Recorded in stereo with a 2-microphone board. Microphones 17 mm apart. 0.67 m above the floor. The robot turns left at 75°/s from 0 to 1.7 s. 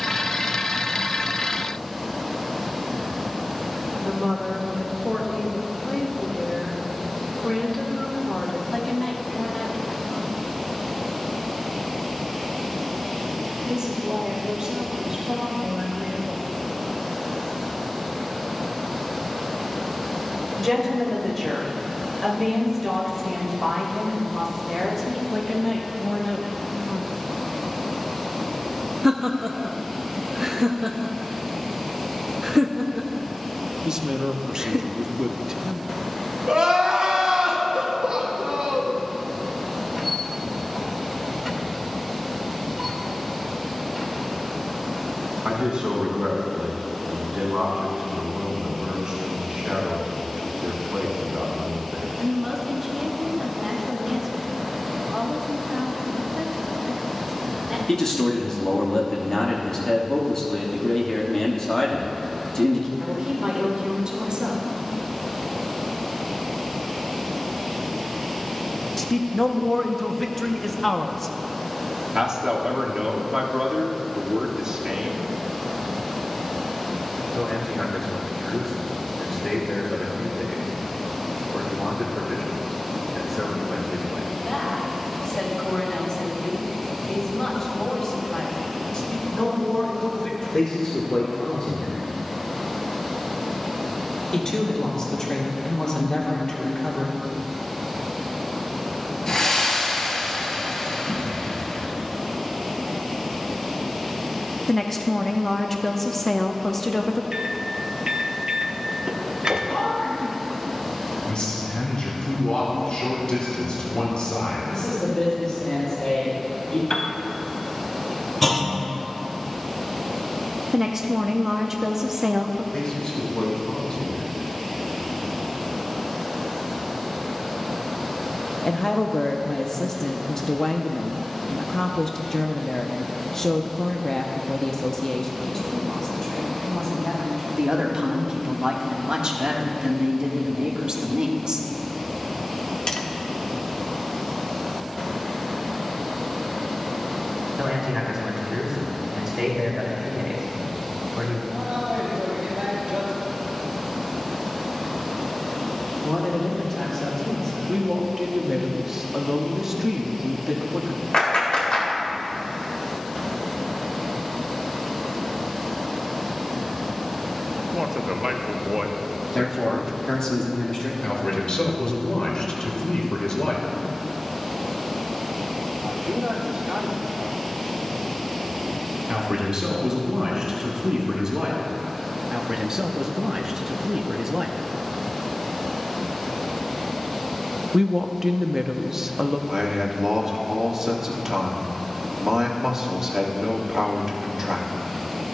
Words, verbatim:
The mother of Courtney playful there, Brandon hearted. Like a night This is why there's so much trauma around here. Gentlemen of the jury, a man's dog stands by him in prosperity. Like a night worn out. This matter of procedure with Whittington. I did so regretfully, and dim objects in the room emerged from the shadows of their place about anything. And the most enchanting of natural answers, always encountered the He distorted his lower lip and nodded his head hopelessly at the gray-haired man beside him to indicate, I will keep my ill humor to myself. Speak no more until victory is ours. Hast thou ever known, my brother, the word disdain? So Antiochus went to Jerusalem and stayed there but a few days, for he wanted provisions, and so he went his way. That, said Coronel simply, is much more surprising. Speak no more until victory. Faces with white clouds in them. He too had lost the train and was endeavoring to recover. The next morning, large bills of sale posted over the... Missus Henninger flew off a short distance to one side. This is the business ends A. The next morning, large bills of sale... Faces with white clouds in them. In Heidelberg, my assistant, Mister Wangeman, an accomplished German-American, showed the phonograph before the association. He lost the train and wasn't better. The other pond people like them much better than they did the neighbors, the Minks. So Antiochus went to Jerusalem and stayed there but a few days. For he wanted a different time sentence. We walked in the meadows along the streams in thick woodland. What a delightful boy. Therefore, Paris was administered. Alfred himself was obliged to flee for his life. I do not disguise myself. Alfred himself was obliged to flee for his life. Alfred himself was obliged to flee for his life. We walked in the meadows along. I had lost all sense of time. My muscles had no power to contract.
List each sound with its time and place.
4.0 s a woman speaking: 15° left (ahead or behind), 1.6 m
8.7 s a woman speaking: 15° left (ahead or behind), 1.4 m
13.7 s a woman speaking: 50° right (ahead or behind), 3 m
20.6 s a woman speaking: 5° left (ahead or behind), 3 m
25.3 s a woman speaking: 15° left (ahead or behind), 0.8 m
29.0 s laughter: 20° right (ahead or behind), 0.5 m
33.8 s a man speaking: 40° right (ahead or behind), 0.6 m
36.5 s crying: 55° right (ahead or behind), 1.7 m
40.0 s a squeak: 5° right (ahead or behind), 1.7 m
45.5 s a man speaking: 60° right (ahead or behind), 4 m
52.2 s a woman speaking: 15° right (ahead or behind), 1.5 m
57.9 s a man speaking: 35° left (ahead or behind), 1.2 m
63.0 s a woman speaking: 70° right (ahead or behind), 2.5 m
69.0 s a man speaking: 10° left (ahead or behind), 0.6 m
72.1 s a man speaking: 50° right (ahead or behind), 1.5 m
77.3 s a man speaking: 25° left (ahead or behind), 1.4 m
84.3 s a woman speaking: 35° left (ahead or behind), 2.5 m
88.9 s a man speaking: 65° left (ahead or behind), 3.5 m
90.5 s a man speaking: 55° left (ahead or behind), 1.4 m
94.3 s a woman speaking: 40° left (ahead or behind), 2 m
99.3 s breathing: 50° left (ahead or behind), 2 m
104.7 s a woman speaking: 15° left (ahead or behind), 0.6 m
107.3 s a microwave: 55° right (ahead or behind), 0.9 m
109.7 s a man speaking: 75° left (ahead or behind), 3 m
114.7 s a woman speaking: 55° left (ahead or behind), 4 m
116.9 s a piano: 40° left (ahead or behind), 1.0 m
118.4 s a clunk: 10° left (ahead or behind), 0.9 m
120.7 s a woman speaking: 25° right (ahead or behind), 0.5 m
122.7 s a man speaking: 80° left, 4 m
128.6 s a woman speaking: 30° left (ahead or behind), 0.6 m
135.4 s a woman speaking: 30° left (ahead or behind), 4 m
137.6 s a woman speaking: 55° right (ahead or behind), 1.3 m
142.9 s tapping: 40° left (ahead or behind), 0.7 m
147.6 s a man speaking: 30° right (ahead or behind), 2.0 m
151.5 s a man speaking: 70° right (ahead or behind), 4 m
156.0 s a man speaking: 45° left (ahead or behind), 2.5 m
157.7 s a woman speaking: 25° right (ahead or behind), 1.1 m
161.1 s a clap: 75° left (ahead or behind), 2.5 m
167.7 s a man speaking: 25° right (ahead or behind), 0.8 m
169.3 s a man speaking: 50° left (ahead or behind), 1.5 m
171.0 s a man speaking: 65° left (ahead or behind), 1.9 m
175.8 s a man speaking: 60° right (ahead or behind), 1.8 m
179.1 s a man speaking: 40° right (ahead or behind), 1.7 m
182.3 s a man speaking: 35° right (ahead or behind), 0.6 m
187.7 s a woman speaking: 25° right (ahead or behind), 0.5 m
189.5 s a man speaking: 30° right (ahead or behind), 1.4 m